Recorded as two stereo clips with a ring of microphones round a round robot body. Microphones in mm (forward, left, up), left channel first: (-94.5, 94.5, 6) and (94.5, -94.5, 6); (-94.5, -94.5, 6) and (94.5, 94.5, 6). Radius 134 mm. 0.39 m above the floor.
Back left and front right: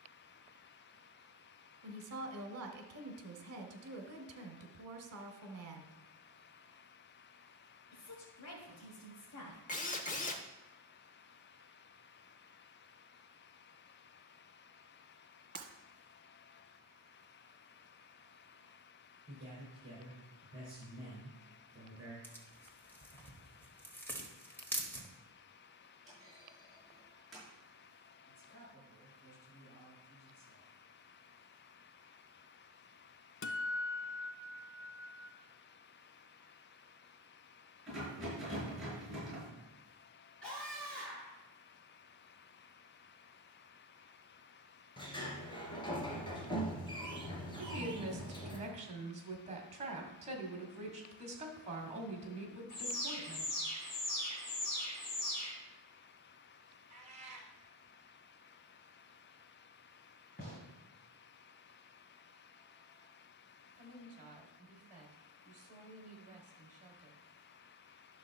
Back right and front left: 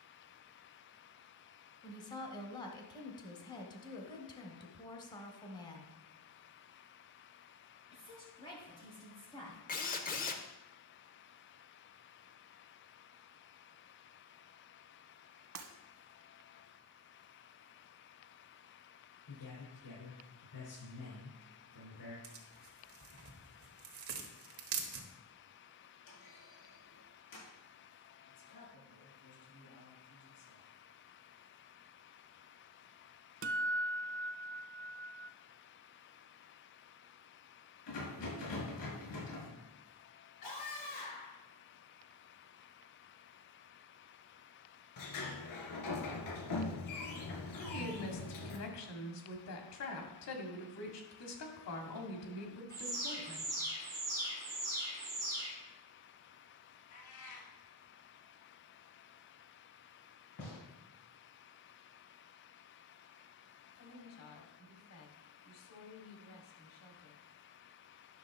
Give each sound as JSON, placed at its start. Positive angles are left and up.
{"t": 1.8, "sound": "a woman speaking", "azimuth_deg": -65, "distance_m": 1.5}
{"t": 7.9, "sound": "a woman speaking", "azimuth_deg": 155, "distance_m": 2.5}
{"t": 9.7, "sound": "a drill", "azimuth_deg": 180, "distance_m": 1.0}
{"t": 15.6, "sound": "breaking glass", "azimuth_deg": 15, "distance_m": 1.4}
{"t": 19.3, "sound": "a man speaking", "azimuth_deg": -120, "distance_m": 4.5}
{"t": 22.2, "sound": "tearing paper", "azimuth_deg": 55, "distance_m": 1.4}
{"t": 26.1, "sound": "a clunk", "azimuth_deg": -135, "distance_m": 5.5}
{"t": 28.2, "sound": "a man speaking", "azimuth_deg": -145, "distance_m": 5.5}
{"t": 33.4, "sound": "a guitar", "azimuth_deg": 90, "distance_m": 0.6}
{"t": 37.9, "sound": "a rattle", "azimuth_deg": -135, "distance_m": 4.5}
{"t": 40.4, "sound": "a scream", "azimuth_deg": -140, "distance_m": 5.5}
{"t": 45.0, "sound": "a sliding door", "azimuth_deg": -150, "distance_m": 1.9}
{"t": 47.6, "sound": "a woman speaking", "azimuth_deg": -110, "distance_m": 2.0}
{"t": 52.7, "sound": "an alarm", "azimuth_deg": 120, "distance_m": 3.0}
{"t": 56.9, "sound": "a cat meowing", "azimuth_deg": -110, "distance_m": 2.5}
{"t": 60.4, "sound": "a gunshot", "azimuth_deg": -165, "distance_m": 3.5}
{"t": 63.8, "sound": "a woman speaking", "azimuth_deg": -105, "distance_m": 2.0}